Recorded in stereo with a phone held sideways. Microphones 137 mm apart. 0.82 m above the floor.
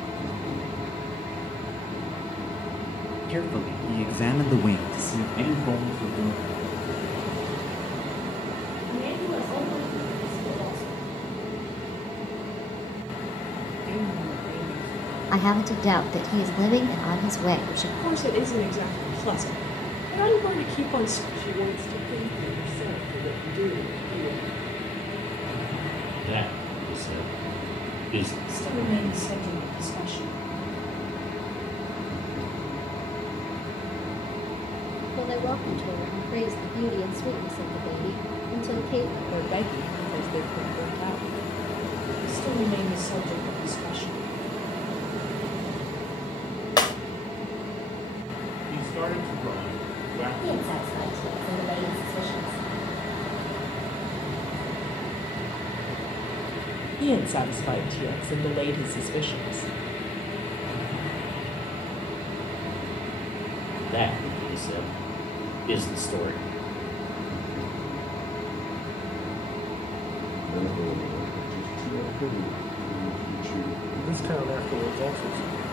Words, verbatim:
Carefully, he examined the wing to see if any holes were broken. I haven't a doubt that he is living and on his way. Which of course it isn't exactly pleasant. But I'm going to keep on... She wants to thank you herself for what you do here. That, he said, is... still remains subject of discussion. Well, they welcomed her and praised the beauty and sweetness of the baby until Caitlin or Becky because they couldn't work out. It still remains subject of discussion. Started to grow. He had satisfied for the lady's suspicions. He had satisfied T X and delayed his suspicions. That, he said, is the story. This town afterwards also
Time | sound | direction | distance
3.3 | a man speaking | 5° left (ahead or behind) | 1.4 m
8.9 | a woman speaking | 5° right (ahead or behind) | 2.5 m
13.9 | a woman speaking | 10° right (ahead or behind) | 1.1 m
15.3 | a woman speaking | 20° left (ahead or behind) | 0.7 m
18.0 | a woman speaking | 55° left (ahead or behind) | 1.3 m
21.3 | a woman speaking | 65° right (ahead or behind) | 2 m
26.2 | a man speaking | 60° right (ahead or behind) | 2 m
28.4 | a woman speaking | 10° right (ahead or behind) | 4.5 m
35.2 | a woman speaking | 45° left (ahead or behind) | 1.1 m
39.3 | a woman speaking | 40° left (ahead or behind) | 0.6 m
42.2 | a woman speaking | 35° left (ahead or behind) | 3 m
46.8 | breaking glass | 30° left (ahead or behind) | 0.9 m
48.7 | a man speaking | 10° right (ahead or behind) | 2.5 m
50.4 | a woman speaking | 25° left (ahead or behind) | 3.5 m
57.0 | a woman speaking | 40° left (ahead or behind) | 1.1 m
63.9 | a man speaking | 65° left (ahead or behind) | 1.6 m
70.4 | a man speaking | 35° left (ahead or behind) | 1.2 m
74.0 | a man speaking | 15° right (ahead or behind) | 0.8 m